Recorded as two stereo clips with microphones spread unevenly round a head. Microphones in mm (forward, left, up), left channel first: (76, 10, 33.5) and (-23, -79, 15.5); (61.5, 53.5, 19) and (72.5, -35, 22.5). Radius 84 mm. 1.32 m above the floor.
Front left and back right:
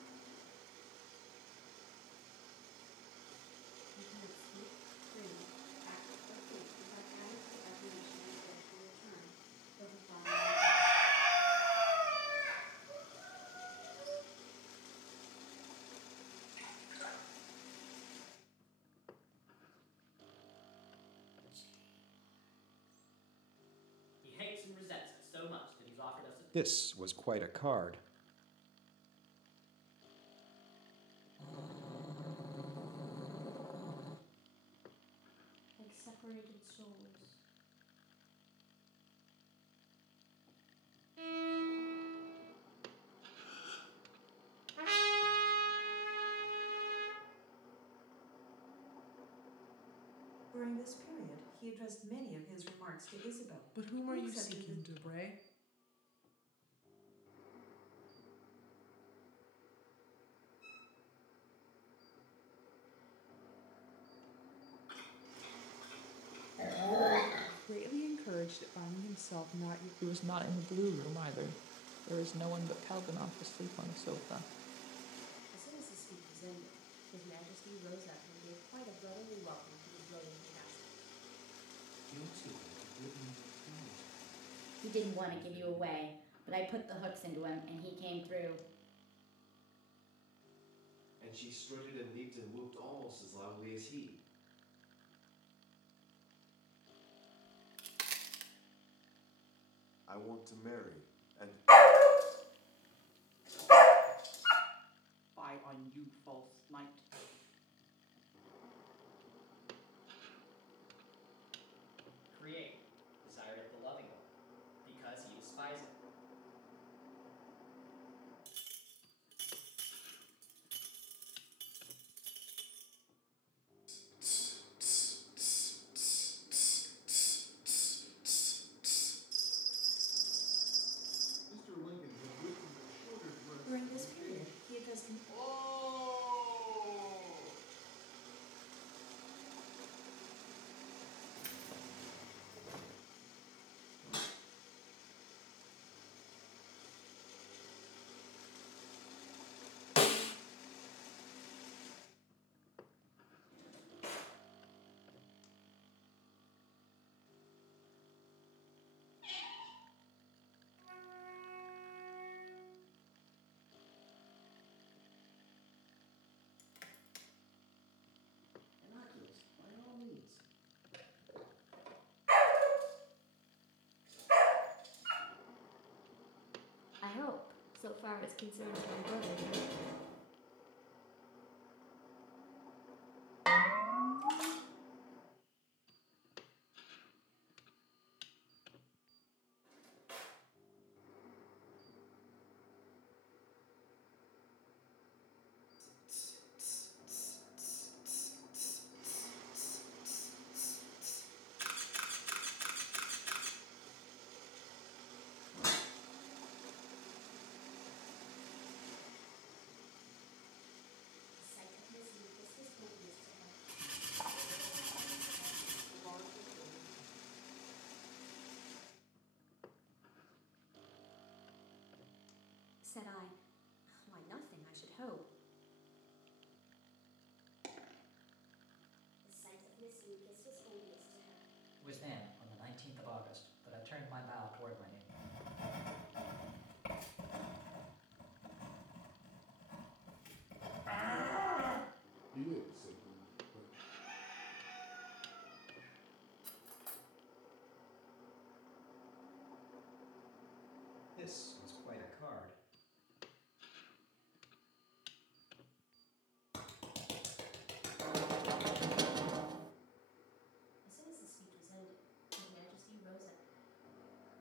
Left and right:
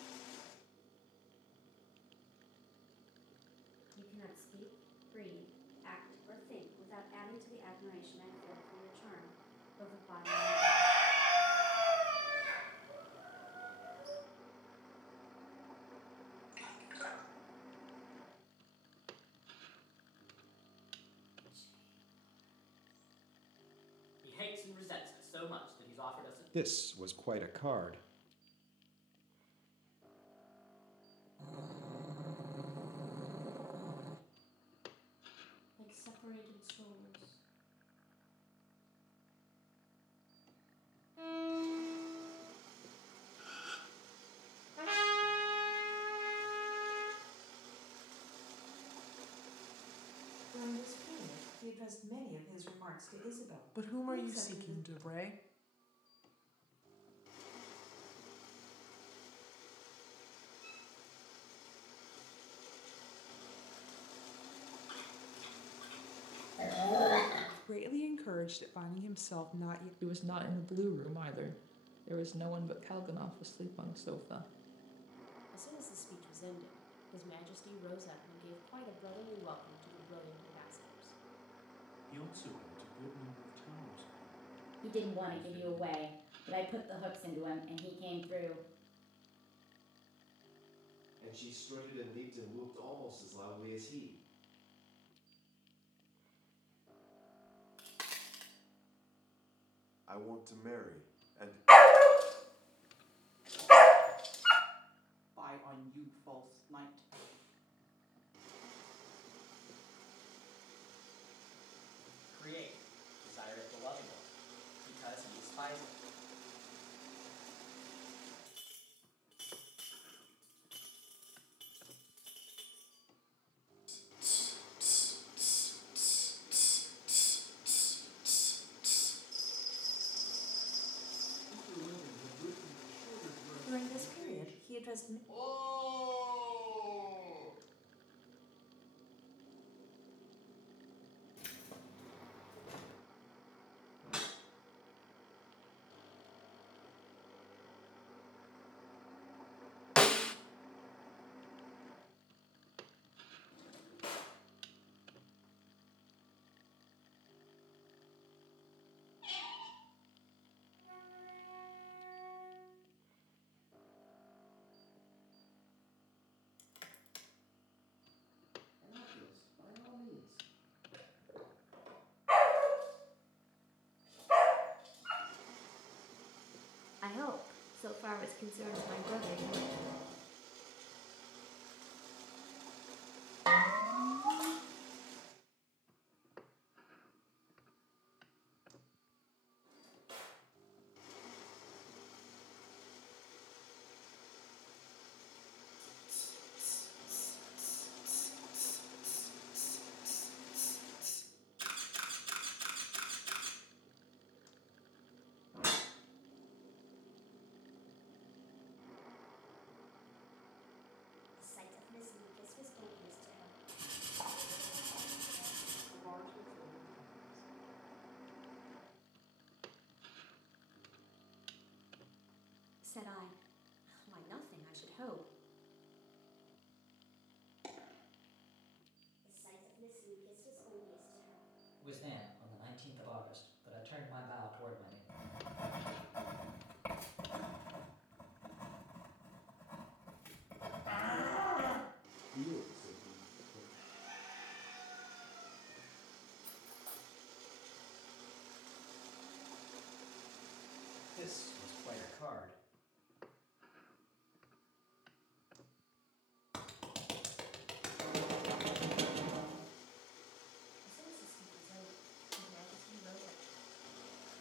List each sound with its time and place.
4.0 s a woman speaking: 40° left, 6 m; by 10.9 s 15° left, 2.5 m
10.2 s a bird: 70° right, 2.5 m
16.5 s dripping: 10° right, 5 m
21.5 s whispering: 110° right, 4.5 m
24.2 s a man speaking: 45° left, 3.5 m
26.5 s a man speaking: 95° right, 0.6 m
31.4 s breathing: 25° right, 0.7 m
35.8 s a woman speaking: 110° left, 2 m
41.2 s a violin: 145° right, 0.6 m
43.4 s a gasp: 5° left, 1.4 m
44.8 s a trumpet: 140° right, 1.9 m
50.5 s a woman speaking: 45° right, 5.5 m
53.8 s a woman speaking: 35° left, 1.3 m
60.6 s a violin: 45° left, 3.5 m
64.9 s chewing: 85° left, 2 m
67.7 s a woman speaking: 95° left, 0.6 m
70.0 s a woman speaking: 90° right, 0.7 m
75.5 s a woman speaking: 85° left, 1.3 m
82.1 s a man speaking: 30° left, 2.5 m
84.8 s a woman speaking: 130° right, 1.9 m
91.2 s a man speaking: 90° right, 6.5 m
97.5 s a crack: 155° right, 0.9 m
100.1 s a man speaking: 25° right, 1.9 m
101.7 s a dog barking: 20° left, 0.8 m
105.4 s a woman speaking: 40° right, 3 m
107.1 s a snare drum: 125° right, 3 m
112.2 s a man speaking: 40° left, 5.5 m
118.5 s a clink: 170° right, 0.9 m
123.9 s a hiss: 85° left, 1.7 m
129.3 s a bell: 140° right, 1.0 m
131.5 s a man speaking: 110° left, 3.5 m
133.7 s a woman speaking: 35° left, 2.5 m
135.3 s a shout: 75° left, 4.5 m
141.4 s keys jangling: 145° left, 0.9 m
144.0 s a whoosh: 5° right, 2.5 m
150.0 s a snare drum: 20° left, 0.7 m
153.5 s a drawer: 85° left, 1.3 m
159.2 s a squeak: 80° left, 3 m
160.8 s a flute: 105° right, 0.8 m
166.6 s crushing: 80° left, 1.3 m
168.8 s a man speaking: 115° right, 2.5 m
170.9 s a toilet flushing: 105° right, 3 m
172.3 s a dog barking: 160° right, 1.7 m
177.0 s a woman speaking: 15° right, 1.3 m
178.6 s knocking: 60° right, 5 m
183.5 s a bell: 50° right, 2.5 m
189.6 s a drawer: 60° right, 3 m
195.8 s a hiss: 95° left, 1.0 m
201.6 s a camera shutter: 60° right, 1.6 m
205.5 s a whoosh: 25° right, 4 m
211.4 s a woman speaking: 15° left, 6.5 m
213.7 s cutlery clinking: 55° right, 1.8 m
215.9 s a woman speaking: 25° right, 4 m
222.8 s a woman speaking: 25° right, 1.9 m
227.6 s a dropped coin: 110° right, 1.5 m
229.2 s a woman speaking: 90° right, 3.5 m
231.8 s a man speaking: 75° right, 6.5 m
235.1 s writing: 35° left, 6.5 m
240.9 s a shout: 120° left, 2.5 m
242.3 s a man speaking: 55° right, 3.5 m
243.7 s a bird: 40° right, 6 m
246.4 s cutlery clinking: 45° right, 2 m
251.2 s a man speaking: 40° left, 5.5 m
256.5 s a clap: straight ahead, 2.5 m
258.0 s knocking: 80° right, 0.5 m
260.9 s a woman speaking: 25° left, 6.5 m
262.3 s a snare drum: 10° left, 1.6 m